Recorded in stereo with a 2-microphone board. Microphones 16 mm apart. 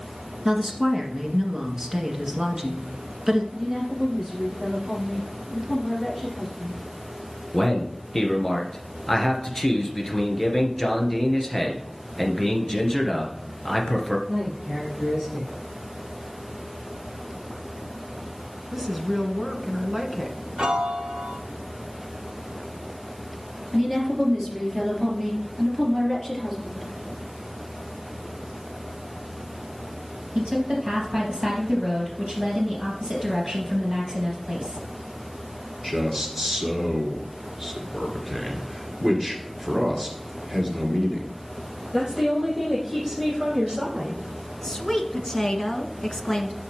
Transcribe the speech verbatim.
Now the squire made no long stay at his lodging, but an ineffable misery fell upon me and upon my wretched husband. When, he remarked, I have to choose between giving John Deane his head and being gingered up, I prefer... Plain characteristic. This is real work, and I like it. An ineffable misery fell upon me and upon my wretched husband. He took the path by the side of the road which led in the opposite direction from the Maxineff place. Just so, said Barbicane, which, for us, has no meaning. That's the only thing that keeps me from your side. Sweet potato, exclaimed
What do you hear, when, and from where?
0.5 s a woman speaking: 30° right (ahead or behind), 1.5 m
3.5 s a woman speaking: 20° right (ahead or behind), 4 m
7.5 s a man speaking: 20° left (ahead or behind), 2.0 m
14.3 s a man speaking: 35° right (ahead or behind), 3.5 m
18.7 s a woman speaking: 30° right (ahead or behind), 1.5 m
20.6 s a piano: 80° right, 0.8 m
23.7 s a woman speaking: centre (ahead or behind), 4 m
30.4 s a woman speaking: 55° right (ahead or behind), 3 m
35.8 s a man speaking: 25° right (ahead or behind), 2.5 m
41.9 s a woman speaking: 30° right (ahead or behind), 4.5 m
44.6 s a woman speaking: 30° left (ahead or behind), 1.2 m